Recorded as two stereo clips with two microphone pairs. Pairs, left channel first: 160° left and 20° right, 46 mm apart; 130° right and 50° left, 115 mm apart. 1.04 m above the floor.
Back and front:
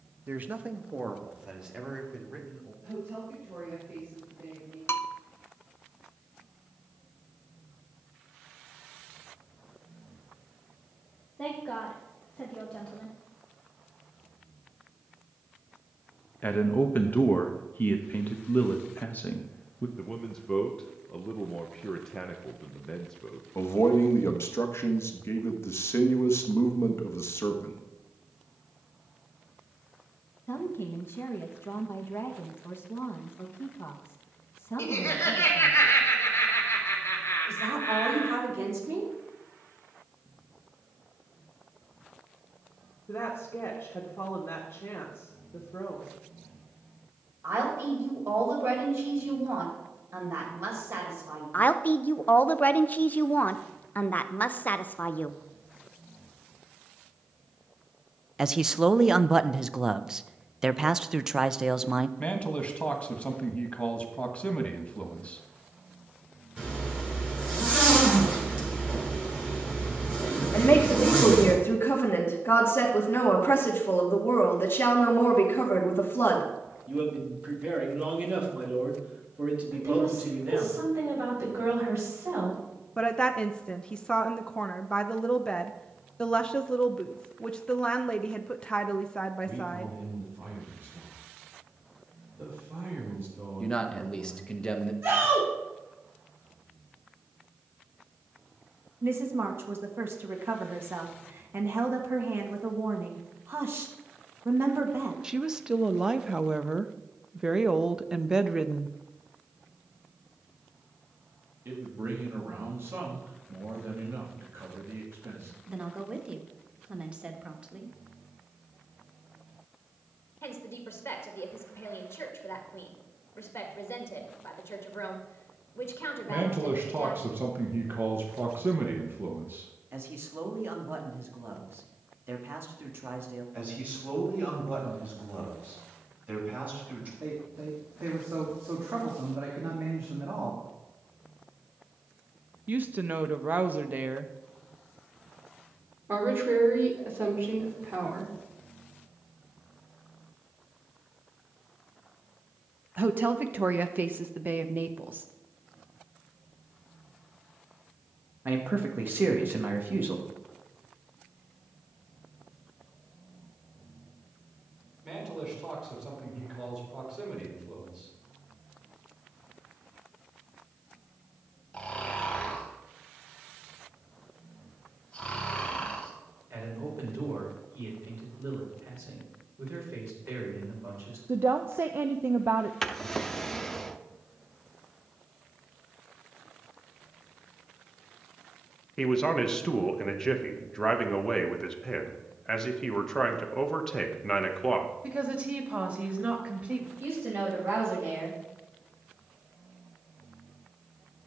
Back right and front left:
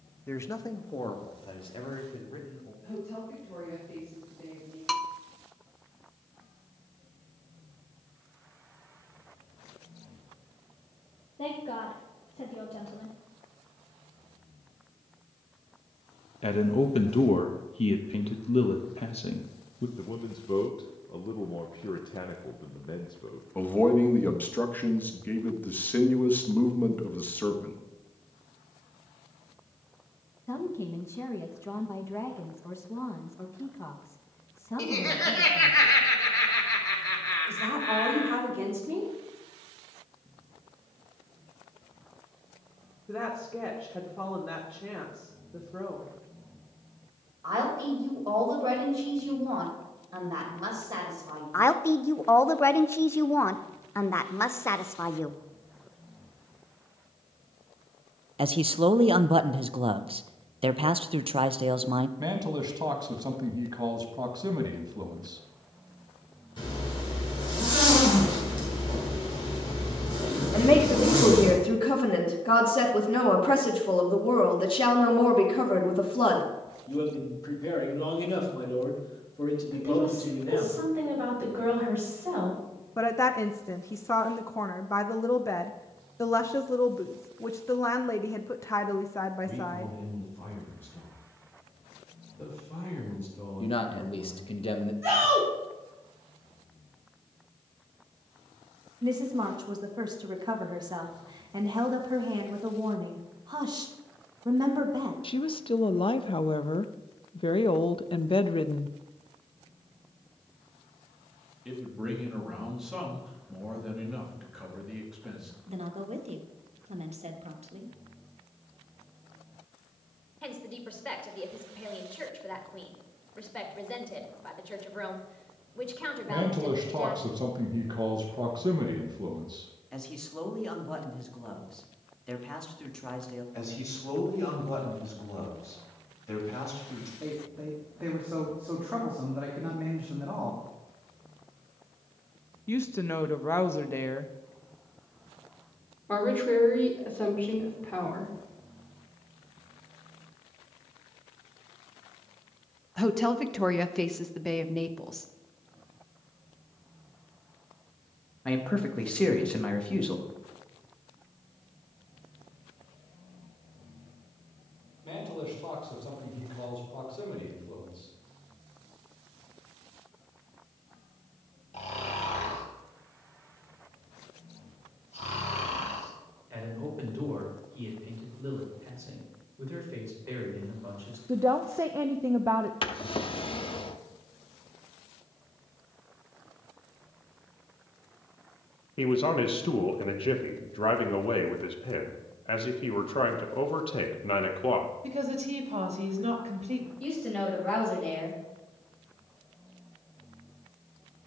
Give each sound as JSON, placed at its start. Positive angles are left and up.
{"t": 0.3, "sound": "a man speaking", "azimuth_deg": -60, "distance_m": 0.7}
{"t": 2.8, "sound": "a woman speaking", "azimuth_deg": -55, "distance_m": 5.0}
{"t": 4.9, "sound": "a bell", "azimuth_deg": 135, "distance_m": 0.6}
{"t": 11.4, "sound": "a woman speaking", "azimuth_deg": -130, "distance_m": 1.6}
{"t": 16.4, "sound": "a man speaking", "azimuth_deg": -155, "distance_m": 0.8}
{"t": 20.0, "sound": "a man speaking", "azimuth_deg": -130, "distance_m": 0.8}
{"t": 23.6, "sound": "a man speaking", "azimuth_deg": 155, "distance_m": 1.2}
{"t": 30.5, "sound": "a woman speaking", "azimuth_deg": 165, "distance_m": 1.2}
{"t": 34.8, "sound": "laughter", "azimuth_deg": 165, "distance_m": 2.5}
{"t": 37.5, "sound": "a woman speaking", "azimuth_deg": -20, "distance_m": 3.5}
{"t": 43.1, "sound": "a woman speaking", "azimuth_deg": 145, "distance_m": 1.5}
{"t": 47.4, "sound": "a woman speaking", "azimuth_deg": -10, "distance_m": 4.0}
{"t": 51.5, "sound": "a woman speaking", "azimuth_deg": 175, "distance_m": 0.6}
{"t": 58.4, "sound": "a man speaking", "azimuth_deg": 55, "distance_m": 0.5}
{"t": 62.2, "sound": "a man speaking", "azimuth_deg": 100, "distance_m": 1.4}
{"t": 66.6, "sound": "a zipper", "azimuth_deg": -85, "distance_m": 5.5}
{"t": 70.5, "sound": "a woman speaking", "azimuth_deg": -170, "distance_m": 2.0}
{"t": 76.9, "sound": "a man speaking", "azimuth_deg": -75, "distance_m": 2.0}
{"t": 79.7, "sound": "a woman speaking", "azimuth_deg": -20, "distance_m": 5.0}
{"t": 83.0, "sound": "a woman speaking", "azimuth_deg": -155, "distance_m": 0.6}
{"t": 89.5, "sound": "a man speaking", "azimuth_deg": -60, "distance_m": 4.0}
{"t": 93.6, "sound": "a man speaking", "azimuth_deg": -130, "distance_m": 1.1}
{"t": 95.0, "sound": "a shout", "azimuth_deg": -20, "distance_m": 4.0}
{"t": 99.0, "sound": "a woman speaking", "azimuth_deg": 0, "distance_m": 1.7}
{"t": 105.2, "sound": "a woman speaking", "azimuth_deg": -90, "distance_m": 0.6}
{"t": 111.7, "sound": "a man speaking", "azimuth_deg": -40, "distance_m": 2.5}
{"t": 115.7, "sound": "a woman speaking", "azimuth_deg": 45, "distance_m": 1.5}
{"t": 120.4, "sound": "a woman speaking", "azimuth_deg": 150, "distance_m": 1.9}
{"t": 126.3, "sound": "a man speaking", "azimuth_deg": 5, "distance_m": 1.4}
{"t": 129.9, "sound": "a man speaking", "azimuth_deg": -50, "distance_m": 1.9}
{"t": 133.5, "sound": "a man speaking", "azimuth_deg": -70, "distance_m": 5.5}
{"t": 137.2, "sound": "a man speaking", "azimuth_deg": -25, "distance_m": 2.0}
{"t": 142.7, "sound": "a woman speaking", "azimuth_deg": -65, "distance_m": 0.6}
{"t": 146.1, "sound": "a woman speaking", "azimuth_deg": -55, "distance_m": 2.5}
{"t": 153.0, "sound": "a woman speaking", "azimuth_deg": -45, "distance_m": 0.9}
{"t": 158.4, "sound": "a man speaking", "azimuth_deg": -50, "distance_m": 1.7}
{"t": 165.0, "sound": "a man speaking", "azimuth_deg": -95, "distance_m": 4.0}
{"t": 171.7, "sound": "snoring", "azimuth_deg": -130, "distance_m": 2.5}
{"t": 176.5, "sound": "a man speaking", "azimuth_deg": -15, "distance_m": 4.0}
{"t": 181.3, "sound": "a woman speaking", "azimuth_deg": -10, "distance_m": 0.5}
{"t": 182.8, "sound": "a drawer", "azimuth_deg": -120, "distance_m": 0.7}
{"t": 189.0, "sound": "a man speaking", "azimuth_deg": -125, "distance_m": 1.2}
{"t": 195.0, "sound": "a woman speaking", "azimuth_deg": 40, "distance_m": 2.0}
{"t": 197.0, "sound": "a woman speaking", "azimuth_deg": -50, "distance_m": 6.0}